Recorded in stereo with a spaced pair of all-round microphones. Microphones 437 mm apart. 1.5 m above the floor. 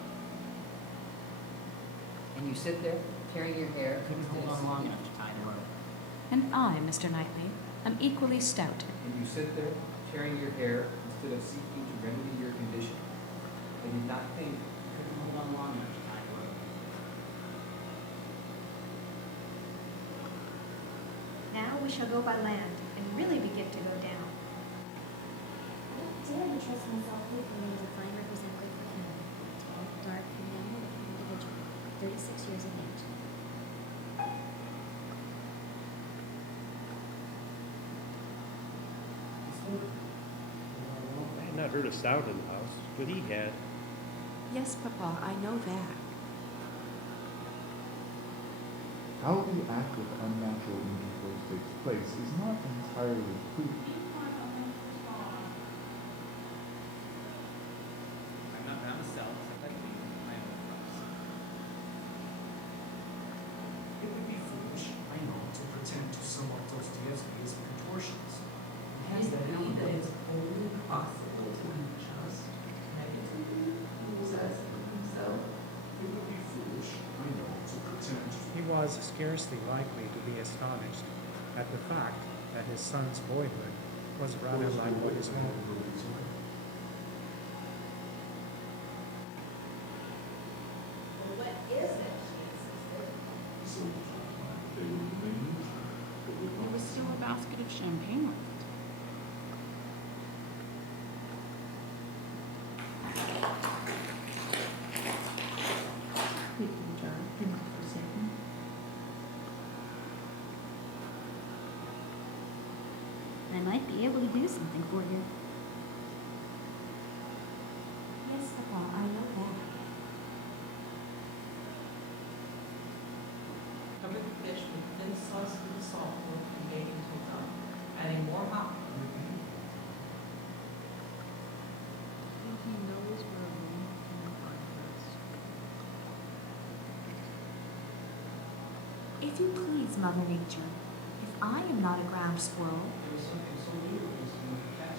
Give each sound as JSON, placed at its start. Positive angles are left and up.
{"t": 2.4, "sound": "a man speaking", "side_deg": 0, "distance_m": 1.4}
{"t": 4.0, "sound": "a man speaking", "side_deg": -45, "distance_m": 1.0}
{"t": 6.3, "sound": "a woman speaking", "side_deg": 55, "distance_m": 0.6}
{"t": 9.0, "sound": "a man speaking", "side_deg": -5, "distance_m": 2.5}
{"t": 14.8, "sound": "a man speaking", "side_deg": -50, "distance_m": 2.5}
{"t": 21.5, "sound": "a woman speaking", "side_deg": -50, "distance_m": 1.1}
{"t": 25.9, "sound": "a woman speaking", "side_deg": -70, "distance_m": 2.5}
{"t": 27.5, "sound": "a woman speaking", "side_deg": 30, "distance_m": 1.1}
{"t": 34.2, "sound": "a piano", "side_deg": 40, "distance_m": 1.5}
{"t": 39.5, "sound": "a man speaking", "side_deg": -20, "distance_m": 2.5}
{"t": 41.4, "sound": "a man speaking", "side_deg": 20, "distance_m": 0.6}
{"t": 44.5, "sound": "a woman speaking", "side_deg": 0, "distance_m": 0.7}
{"t": 49.2, "sound": "a man speaking", "side_deg": -10, "distance_m": 0.8}
{"t": 53.8, "sound": "a woman speaking", "side_deg": -80, "distance_m": 3.5}
{"t": 58.5, "sound": "a man speaking", "side_deg": 25, "distance_m": 1.2}
{"t": 64.0, "sound": "a man speaking", "side_deg": 50, "distance_m": 1.8}
{"t": 69.0, "sound": "a woman speaking", "side_deg": -70, "distance_m": 5.0}
{"t": 76.0, "sound": "a man speaking", "side_deg": 30, "distance_m": 3.0}
{"t": 78.5, "sound": "a man speaking", "side_deg": -25, "distance_m": 0.7}
{"t": 84.5, "sound": "a man speaking", "side_deg": 40, "distance_m": 2.0}
{"t": 91.2, "sound": "a woman speaking", "side_deg": 35, "distance_m": 4.0}
{"t": 93.6, "sound": "a man speaking", "side_deg": 25, "distance_m": 4.0}
{"t": 96.6, "sound": "a woman speaking", "side_deg": -40, "distance_m": 0.6}
{"t": 102.8, "sound": "footsteps", "side_deg": -40, "distance_m": 2.5}
{"t": 106.6, "sound": "a man speaking", "side_deg": -10, "distance_m": 2.0}
{"t": 113.5, "sound": "a woman speaking", "side_deg": 45, "distance_m": 0.5}
{"t": 118.2, "sound": "a woman speaking", "side_deg": -55, "distance_m": 1.1}
{"t": 124.0, "sound": "a woman speaking", "side_deg": -35, "distance_m": 3.0}
{"t": 128.8, "sound": "a man speaking", "side_deg": 30, "distance_m": 5.0}
{"t": 132.3, "sound": "a woman speaking", "side_deg": 35, "distance_m": 0.7}
{"t": 139.2, "sound": "a woman speaking", "side_deg": 40, "distance_m": 0.9}
{"t": 143.0, "sound": "a man speaking", "side_deg": -75, "distance_m": 4.5}